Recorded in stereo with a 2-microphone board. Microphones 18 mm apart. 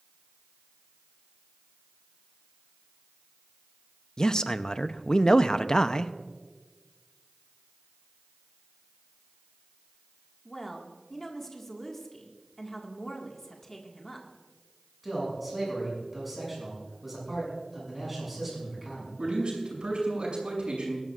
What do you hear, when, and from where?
4.2 s a man speaking: 40° left (ahead or behind), 0.6 m
10.4 s a woman speaking: 20° left (ahead or behind), 1.6 m
15.0 s a man speaking: 5° right (ahead or behind), 6.5 m
19.2 s a man speaking: 60° right (ahead or behind), 6.5 m